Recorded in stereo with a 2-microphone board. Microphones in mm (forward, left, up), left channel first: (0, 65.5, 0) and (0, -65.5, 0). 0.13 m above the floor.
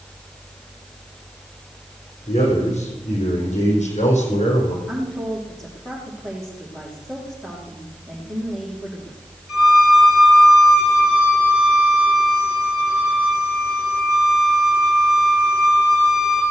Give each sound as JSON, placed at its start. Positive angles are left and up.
{"t": 2.3, "sound": "a man speaking", "side_deg": 60, "distance_m": 7.5}
{"t": 4.9, "sound": "a woman speaking", "side_deg": 0, "distance_m": 6.0}
{"t": 9.5, "sound": "a violin", "side_deg": -5, "distance_m": 6.5}